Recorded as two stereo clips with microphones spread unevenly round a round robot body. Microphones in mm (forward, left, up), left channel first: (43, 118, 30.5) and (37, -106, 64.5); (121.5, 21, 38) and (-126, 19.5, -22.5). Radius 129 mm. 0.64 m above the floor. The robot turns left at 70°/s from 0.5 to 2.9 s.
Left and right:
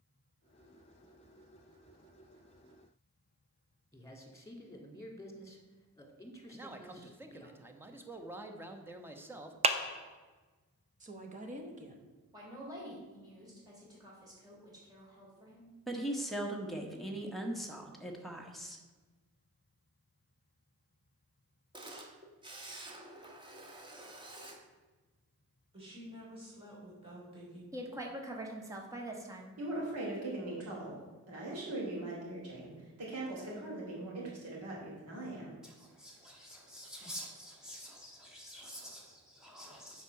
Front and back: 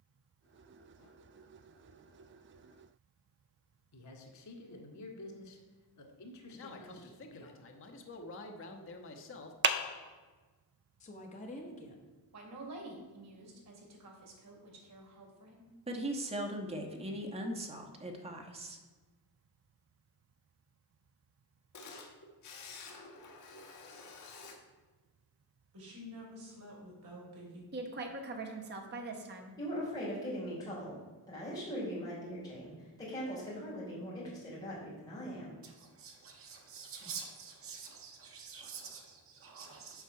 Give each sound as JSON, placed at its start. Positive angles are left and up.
{"t": 3.9, "sound": "a man speaking", "azimuth_deg": 15, "distance_m": 1.9}
{"t": 6.5, "sound": "a man speaking", "azimuth_deg": -5, "distance_m": 1.0}
{"t": 9.6, "sound": "a clap", "azimuth_deg": -160, "distance_m": 0.5}
{"t": 11.0, "sound": "a woman speaking", "azimuth_deg": -60, "distance_m": 1.2}
{"t": 12.3, "sound": "a woman speaking", "azimuth_deg": -170, "distance_m": 2.5}
{"t": 15.9, "sound": "a woman speaking", "azimuth_deg": 165, "distance_m": 1.0}
{"t": 21.7, "sound": "a camera shutter", "azimuth_deg": -20, "distance_m": 1.4}
{"t": 25.7, "sound": "a woman speaking", "azimuth_deg": -160, "distance_m": 3.0}
{"t": 27.7, "sound": "a woman speaking", "azimuth_deg": -170, "distance_m": 1.2}
{"t": 29.6, "sound": "a woman speaking", "azimuth_deg": -80, "distance_m": 3.5}
{"t": 35.6, "sound": "whispering", "azimuth_deg": 175, "distance_m": 1.4}